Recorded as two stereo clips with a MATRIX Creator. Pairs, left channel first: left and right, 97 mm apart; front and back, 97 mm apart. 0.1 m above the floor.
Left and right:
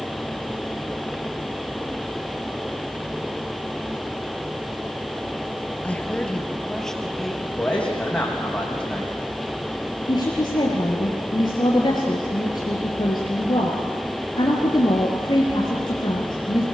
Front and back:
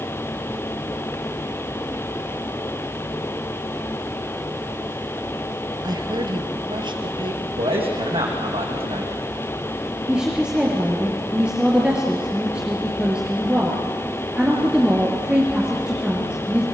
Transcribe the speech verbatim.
I heard he crushed the big... He shook his head, however, when he saw the vessels in which he proposed to embark, and offered them all free passage to France in his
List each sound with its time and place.
5.8 s a woman speaking: 160° left, 1.6 m; by 7.5 s straight behind, 2 m
7.6 s a man speaking: 170° left, 4.5 m
10.1 s a woman speaking: 105° left, 2.5 m